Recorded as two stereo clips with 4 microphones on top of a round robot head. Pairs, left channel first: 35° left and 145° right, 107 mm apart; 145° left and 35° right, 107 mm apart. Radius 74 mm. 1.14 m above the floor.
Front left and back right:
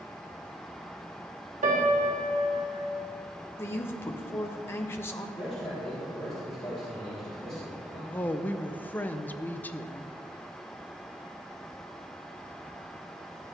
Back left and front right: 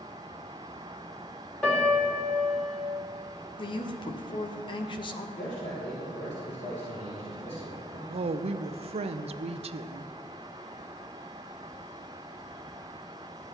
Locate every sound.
1.6 s a piano: 135° right, 2.5 m
3.6 s a man speaking: 105° left, 0.8 m
5.4 s a man speaking: 125° left, 3.5 m
8.1 s a woman speaking: 40° right, 0.5 m